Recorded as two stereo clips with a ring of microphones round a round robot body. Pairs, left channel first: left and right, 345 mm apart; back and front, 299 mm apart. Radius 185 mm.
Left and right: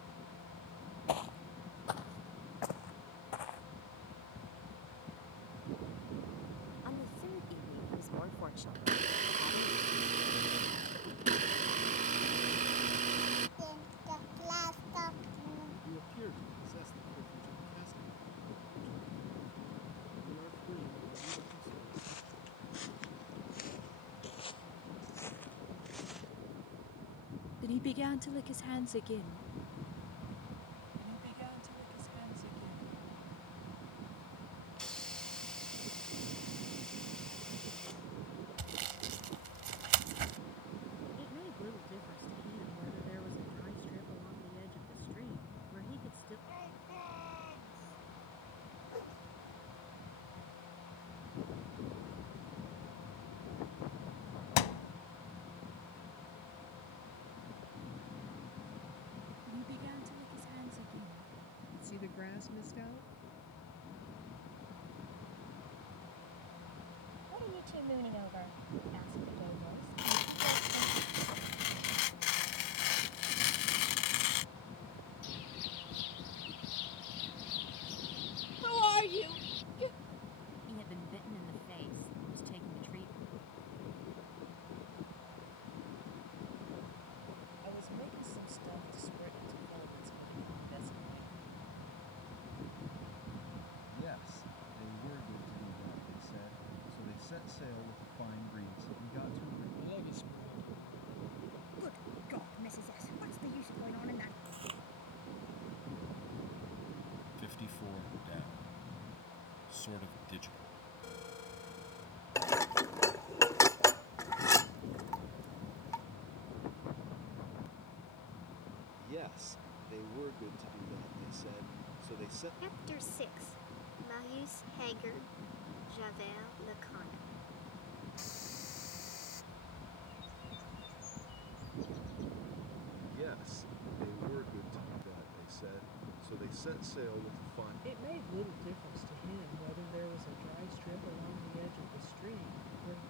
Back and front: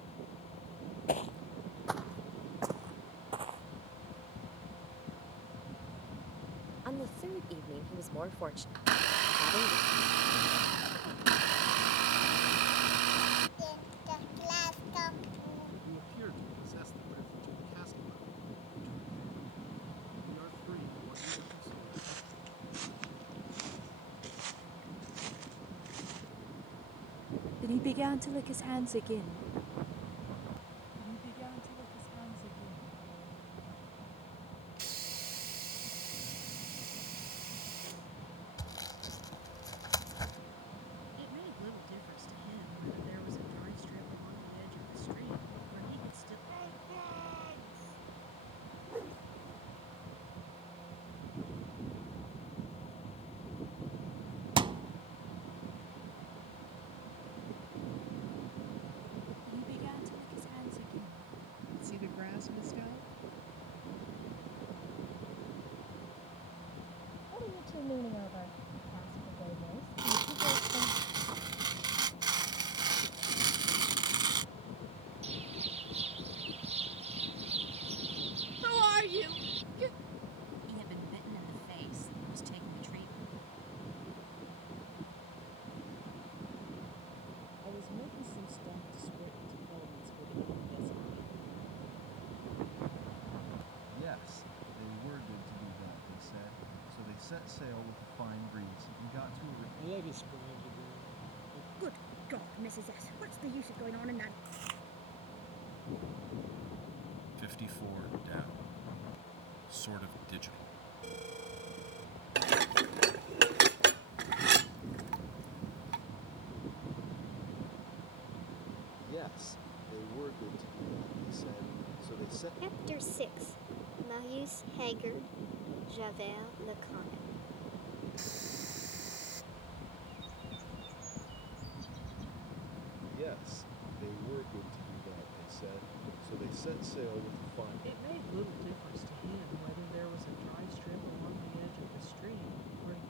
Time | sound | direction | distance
1.1 | footsteps | 120° left | ?
6.8 | a woman speaking | 90° left | ?
8.8 | a blender | 20° right | ?
13.6 | singing | 170° right | ?
15.8 | a man speaking | 20° left | ?
21.1 | footsteps | 55° left | ?
27.6 | a woman speaking | 75° left | ?
31.0 | a woman speaking | 95° right | ?
34.8 | a hiss | 5° left | ?
38.6 | sawing | 100° right | ?
41.2 | a woman speaking | 5° left | ?
46.5 | a shout | 45° left | ?
48.9 | a whoosh | 85° left | ?
54.6 | a thud | 75° left | ?
59.5 | a woman speaking | 30° right | ?
61.7 | a woman speaking | 30° left | ?
67.3 | a woman speaking | 100° right | ?
70.0 | tearing paper | 75° left | ?
75.2 | a bird | 70° left | ?
78.6 | a shout | 25° left | ?
80.7 | a woman speaking | 5° left | ?
87.6 | a woman speaking | 75° right | ?
93.9 | a man speaking | 35° left | ?
99.8 | a man speaking | 70° left | ?
101.8 | a woman speaking | 50° left | ?
104.5 | chewing | 15° right | ?
107.4 | a man speaking | 20° left | ?
111.0 | a phone ringing | 65° left | ?
112.3 | dishes clattering | 15° left | ?
119.0 | a man speaking | 125° right | ?
122.6 | a woman speaking | 65° left | ?
128.1 | a hiss | 55° left | ?
129.5 | a bird | 70° left | ?
133.1 | a man speaking | 55° right | ?
137.8 | a woman speaking | 30° right | ?